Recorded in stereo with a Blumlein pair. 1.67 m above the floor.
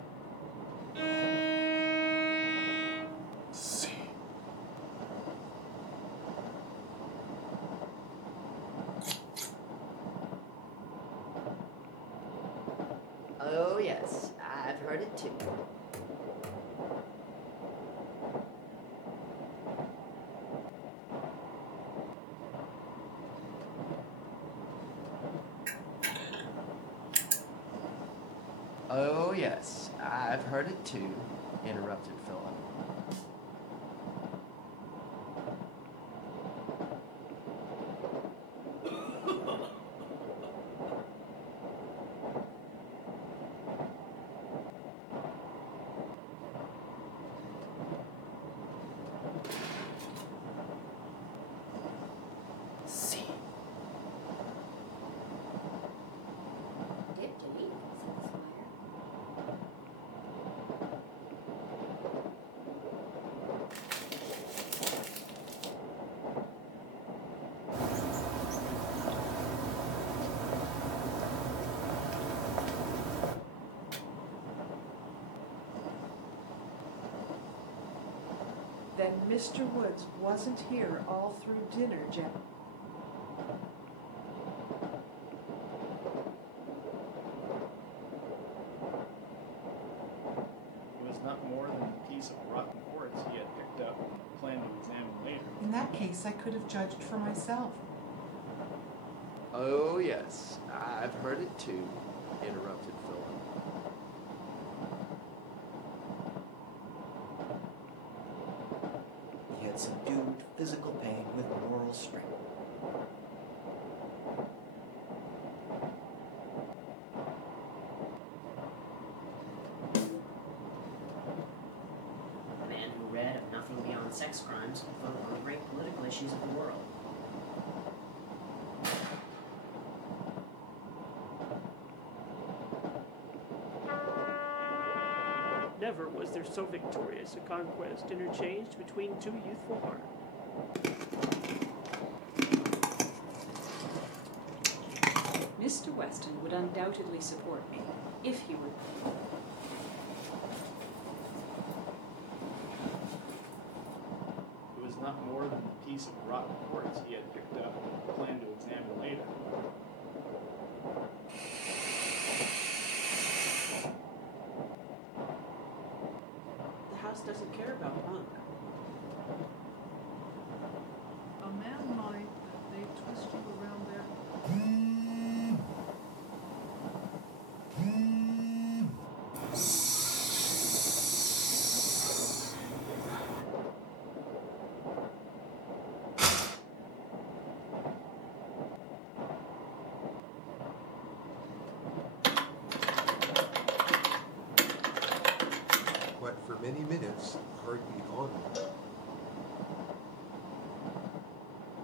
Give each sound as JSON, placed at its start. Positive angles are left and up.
{"t": 0.9, "sound": "a violin", "azimuth_deg": -45, "distance_m": 1.2}
{"t": 3.5, "sound": "whispering", "azimuth_deg": -15, "distance_m": 1.0}
{"t": 9.0, "sound": "scissors", "azimuth_deg": -20, "distance_m": 0.7}
{"t": 13.4, "sound": "a woman speaking", "azimuth_deg": -30, "distance_m": 1.0}
{"t": 15.4, "sound": "knocking", "azimuth_deg": -35, "distance_m": 1.4}
{"t": 25.7, "sound": "a camera shutter", "azimuth_deg": -60, "distance_m": 0.8}
{"t": 28.9, "sound": "a woman speaking", "azimuth_deg": 15, "distance_m": 0.8}
{"t": 33.1, "sound": "a snare drum", "azimuth_deg": -50, "distance_m": 0.8}
{"t": 38.8, "sound": "a cough", "azimuth_deg": -55, "distance_m": 0.9}
{"t": 49.4, "sound": "a gunshot", "azimuth_deg": -50, "distance_m": 1.2}
{"t": 52.9, "sound": "whispering", "azimuth_deg": 40, "distance_m": 0.6}
{"t": 57.1, "sound": "a woman speaking", "azimuth_deg": -65, "distance_m": 1.2}
{"t": 63.7, "sound": "crumpling", "azimuth_deg": -25, "distance_m": 0.9}
{"t": 67.7, "sound": "a bird", "azimuth_deg": -35, "distance_m": 0.7}
{"t": 73.9, "sound": "chopping", "azimuth_deg": -30, "distance_m": 1.3}
{"t": 79.0, "sound": "a woman speaking", "azimuth_deg": -55, "distance_m": 0.8}
{"t": 91.0, "sound": "a man speaking", "azimuth_deg": -55, "distance_m": 0.7}
{"t": 95.6, "sound": "a woman speaking", "azimuth_deg": -30, "distance_m": 1.6}
{"t": 99.5, "sound": "a woman speaking", "azimuth_deg": -20, "distance_m": 0.7}
{"t": 109.5, "sound": "a man speaking", "azimuth_deg": -60, "distance_m": 0.7}
{"t": 120.0, "sound": "a snare drum", "azimuth_deg": 55, "distance_m": 0.6}
{"t": 122.6, "sound": "a man speaking", "azimuth_deg": -65, "distance_m": 1.4}
{"t": 128.8, "sound": "a gunshot", "azimuth_deg": -65, "distance_m": 1.0}
{"t": 133.8, "sound": "a trumpet", "azimuth_deg": 45, "distance_m": 0.7}
{"t": 135.8, "sound": "a man speaking", "azimuth_deg": 0, "distance_m": 0.5}
{"t": 140.8, "sound": "chewing", "azimuth_deg": -20, "distance_m": 0.7}
{"t": 145.6, "sound": "a woman speaking", "azimuth_deg": -45, "distance_m": 1.0}
{"t": 148.8, "sound": "a zipper", "azimuth_deg": -65, "distance_m": 1.5}
{"t": 154.8, "sound": "a man speaking", "azimuth_deg": -45, "distance_m": 1.1}
{"t": 161.3, "sound": "a hiss", "azimuth_deg": -40, "distance_m": 0.9}
{"t": 166.9, "sound": "a woman speaking", "azimuth_deg": -35, "distance_m": 1.0}
{"t": 171.4, "sound": "a woman speaking", "azimuth_deg": -5, "distance_m": 1.0}
{"t": 174.4, "sound": "a phone buzzing", "azimuth_deg": -25, "distance_m": 0.8}
{"t": 179.3, "sound": "a hiss", "azimuth_deg": -20, "distance_m": 1.3}
{"t": 186.2, "sound": "a whoosh", "azimuth_deg": -25, "distance_m": 1.6}
{"t": 192.2, "sound": "typing on a keyboard", "azimuth_deg": -50, "distance_m": 0.7}
{"t": 196.2, "sound": "a man speaking", "azimuth_deg": -15, "distance_m": 0.8}
{"t": 198.6, "sound": "a cowbell", "azimuth_deg": 15, "distance_m": 0.6}